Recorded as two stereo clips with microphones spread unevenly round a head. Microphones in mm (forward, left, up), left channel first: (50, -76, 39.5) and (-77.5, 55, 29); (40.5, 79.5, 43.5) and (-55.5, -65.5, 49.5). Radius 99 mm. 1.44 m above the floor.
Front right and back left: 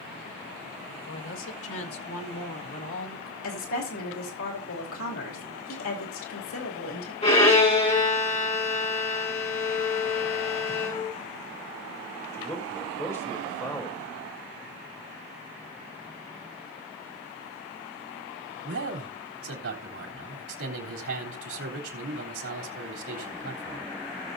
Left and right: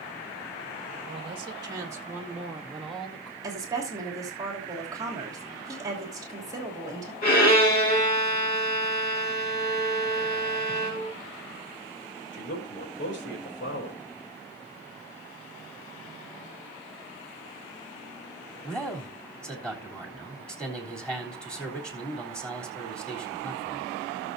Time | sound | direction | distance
1.1 | a man speaking | 65° right | 1.9 m
3.4 | a woman speaking | 50° right | 3 m
7.2 | a violin | 15° left | 3.5 m
12.3 | a man speaking | 30° left | 3.5 m
18.6 | a man speaking | 140° left | 3.5 m